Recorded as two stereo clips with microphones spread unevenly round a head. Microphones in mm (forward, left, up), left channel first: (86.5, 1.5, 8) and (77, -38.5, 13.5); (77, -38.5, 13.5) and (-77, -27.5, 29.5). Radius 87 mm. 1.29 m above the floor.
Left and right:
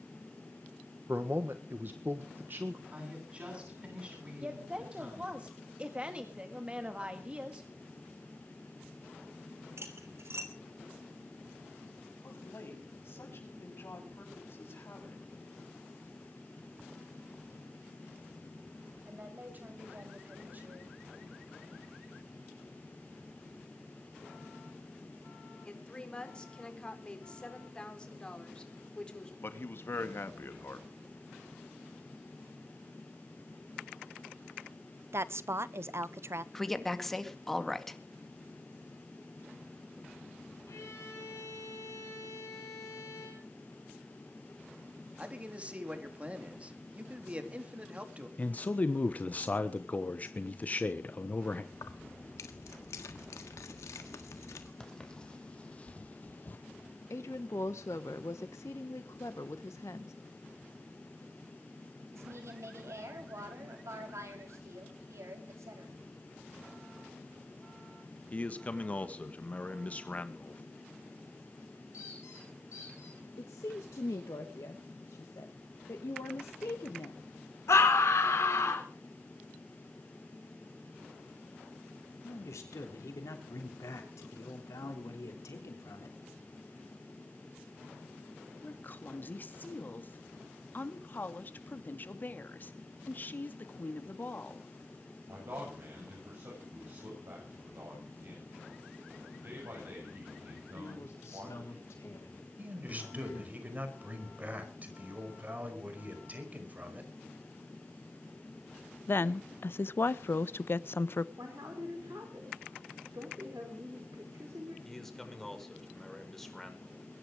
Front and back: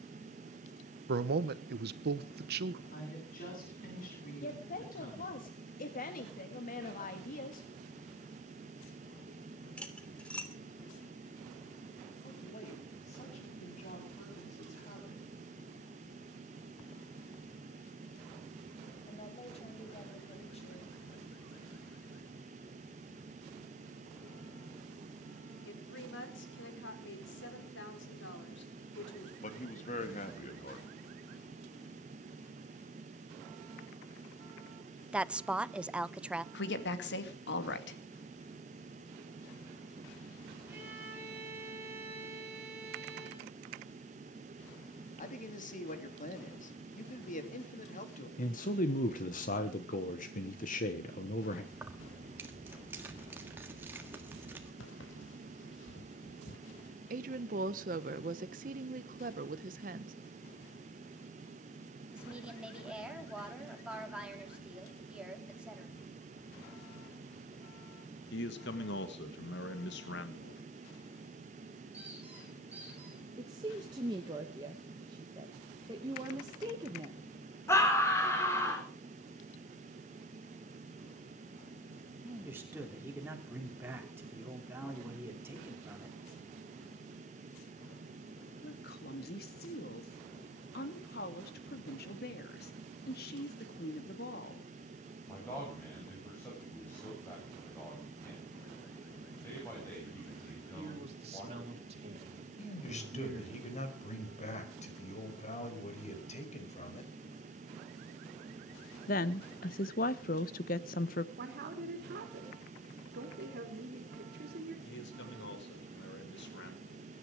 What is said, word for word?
For a moment, it was both the children. I had just finished reading Yet Benda Platonic. was, if anything, a man of ideas. Of late, such in John Fergus's habit. And then they turned again with literature. In three months, Kennicott made seven thousand dollars, which was... But he was very happy at heart. That spot is Alcatraz. If we get back safe, all right. I begin to see what your plan is. You could be of infinite help to him. And so they moved to the side of the gorge beneath the shade of an overhang. Adrian Bolsover was exceedingly clever with his hands. Medium maybe air, water, a bar of iron or steel, the earth, et cetera. He is coming also to marry Miss Randall. It seems to me, Dorothea, she said, that you are mistaken now. Ah! I understood that he could not bring back to the old valley what he had taken from it. We're clumsy seals, unpolished provincial bears, and she's the queen of the ball. My dog man imperceptibly slipped back to the dog again. Day by day he became known as the Snowy Toad. He understood that he could not bring back to the old valley what he had taken from it. Then, as his wife rose to get some for... Why, how did it happen? Don't they have moving pictures in your... He is coming also to marry Miss Randall.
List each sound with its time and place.
1.1 s a man speaking: 170° right, 1.3 m
2.9 s a woman speaking: 45° right, 9 m
4.4 s a woman speaking: 40° right, 1.7 m
9.8 s cutlery clinking: 90° right, 3 m
12.2 s a woman speaking: 50° left, 7.5 m
19.1 s a woman speaking: 55° right, 6.5 m
25.6 s a woman speaking: 10° left, 4.5 m
29.4 s a man speaking: 45° left, 2 m
35.1 s a woman speaking: 100° right, 0.7 m
36.5 s a woman speaking: 5° right, 2.5 m
40.7 s a violin: 95° left, 4 m
45.2 s a man speaking: 40° right, 3 m
48.4 s a man speaking: 30° left, 1.3 m
51.7 s keys jangling: 100° left, 1.5 m
54.8 s footsteps: straight ahead, 3.5 m; by 56.6 s 35° left, 2.5 m
57.1 s a woman speaking: 125° left, 0.8 m
62.1 s a woman speaking: 100° right, 4 m
68.3 s a man speaking: 20° left, 1.3 m
71.9 s a squeak: 95° left, 5 m
73.4 s a woman speaking: 105° left, 1.2 m
77.7 s a scream: 70° left, 4 m
82.2 s a man speaking: 95° left, 3 m
88.6 s a woman speaking: 30° left, 2.5 m
95.3 s a man speaking: 80° right, 8.5 m
100.8 s a man speaking: 115° left, 3 m
102.6 s a man speaking: 50° right, 5 m
109.1 s a woman speaking: 40° left, 0.9 m
111.4 s a woman speaking: 160° right, 3 m
114.8 s a man speaking: 5° right, 5 m